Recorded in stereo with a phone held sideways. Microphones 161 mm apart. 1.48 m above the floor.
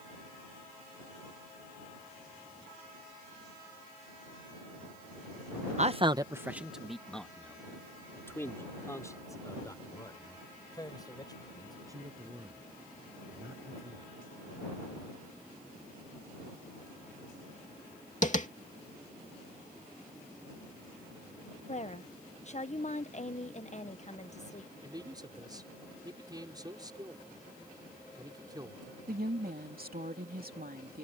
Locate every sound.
5.8 s a man speaking: 45° right (ahead or behind); by 11.8 s 25° left (ahead or behind)
11.9 s a man speaking: 20° right (ahead or behind)
18.2 s tapping: 50° left (ahead or behind)
21.7 s a woman speaking: 45° left (ahead or behind)
24.8 s a man speaking: 25° right (ahead or behind)
29.1 s a woman speaking: 65° right (ahead or behind)